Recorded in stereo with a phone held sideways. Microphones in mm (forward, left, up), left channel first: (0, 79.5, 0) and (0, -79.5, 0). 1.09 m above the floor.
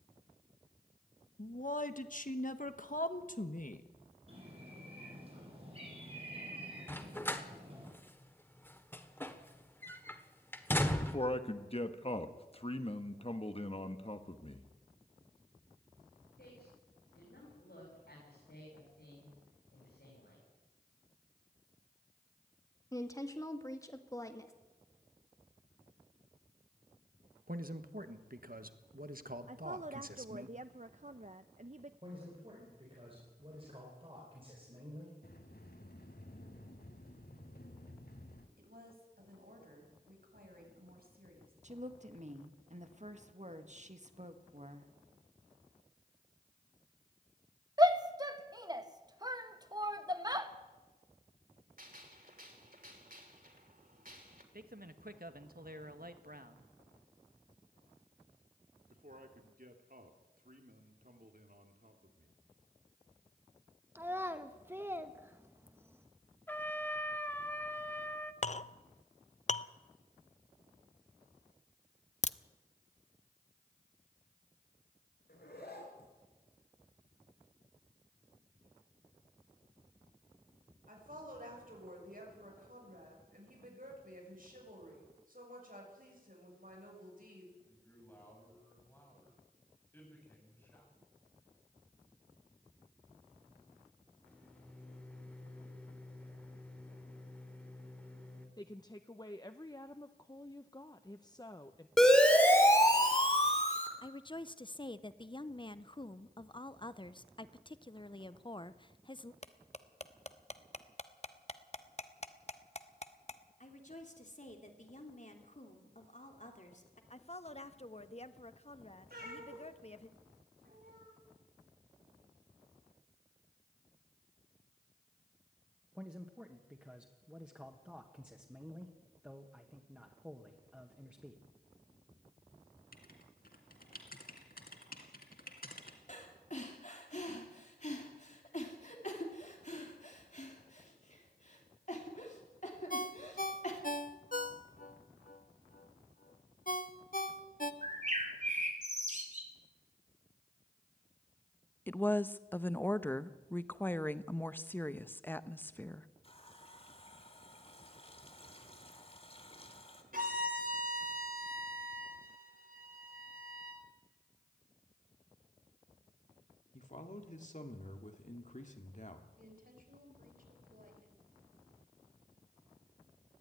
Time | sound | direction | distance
1.4 | a man speaking | 55° left (ahead or behind) | 1.3 m
4.3 | a bird | 35° right (ahead or behind) | 8 m
6.9 | a dog barking | 15° left (ahead or behind) | 1.3 m
11.0 | a man speaking | 40° left (ahead or behind) | 1.3 m
16.4 | a man speaking | 80° left | 6.5 m
22.9 | a woman speaking | 20° left (ahead or behind) | 1.8 m
27.5 | a man speaking | 60° right (ahead or behind) | 1.4 m
29.5 | a woman speaking | 50° right (ahead or behind) | 0.5 m
32.0 | a man speaking | 35° right (ahead or behind) | 4.5 m
35.2 | a sliding door | 75° left (ahead or behind) | 2.5 m
38.6 | a woman speaking | 65° right (ahead or behind) | 7 m
41.6 | a woman speaking | 45° right (ahead or behind) | 1.8 m
47.8 | a shout | 25° right (ahead or behind) | 1.6 m
51.8 | a gunshot | 60° right (ahead or behind) | 3 m
54.5 | a man speaking | 65° right (ahead or behind) | 1.6 m
58.9 | a man speaking | 60° right (ahead or behind) | 2.5 m
64.0 | a child speaking | 15° right (ahead or behind) | 0.9 m
66.5 | a trumpet | 10° left (ahead or behind) | 1.4 m
68.4 | a clink | 45° left (ahead or behind) | 0.6 m
72.2 | a crack | 45° left (ahead or behind) | 0.5 m
75.3 | a zipper | 80° left | 5 m
80.9 | a woman speaking | 60° right (ahead or behind) | 6.5 m
87.7 | a man speaking | 15° left (ahead or behind) | 8 m
94.3 | a microwave | 10° left (ahead or behind) | 3 m
98.6 | a woman speaking | 25° left (ahead or behind) | 0.8 m
102.0 | a siren | centre (ahead or behind) | 4 m
104.0 | a woman speaking | 30° left (ahead or behind) | 0.7 m
109.4 | cutlery clinking | 45° left (ahead or behind) | 1.1 m
113.6 | a woman speaking | 50° left (ahead or behind) | 3 m
117.1 | a woman speaking | 40° left (ahead or behind) | 1.0 m
119.1 | a cat meowing | 70° right (ahead or behind) | 9 m
126.0 | a man speaking | 10° right (ahead or behind) | 1.5 m
132.9 | writing | 65° left (ahead or behind) | 2.5 m
136.1 | breathing | 50° left (ahead or behind) | 3.5 m
142.9 | a ringtone | 60° left (ahead or behind) | 1.1 m
147.8 | a bird | 50° right (ahead or behind) | 3 m
151.9 | a woman speaking | 10° left (ahead or behind) | 0.8 m
156.2 | a running tap | 40° left (ahead or behind) | 2.5 m
160.1 | a violin | 60° right (ahead or behind) | 4.5 m
166.7 | a man speaking | 50° left (ahead or behind) | 2 m
169.4 | a woman speaking | 60° right (ahead or behind) | 4.5 m